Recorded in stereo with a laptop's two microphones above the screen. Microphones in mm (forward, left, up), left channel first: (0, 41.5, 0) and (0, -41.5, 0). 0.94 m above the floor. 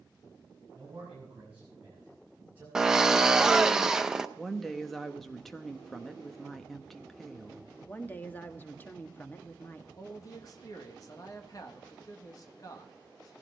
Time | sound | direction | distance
0.7 | a man speaking | 10° right (ahead or behind) | 5 m
2.8 | a drill | 10° right (ahead or behind) | 0.5 m
4.4 | a woman speaking | centre (ahead or behind) | 0.8 m
7.9 | a woman speaking | 25° left (ahead or behind) | 1.3 m
10.0 | a man speaking | 45° left (ahead or behind) | 1.5 m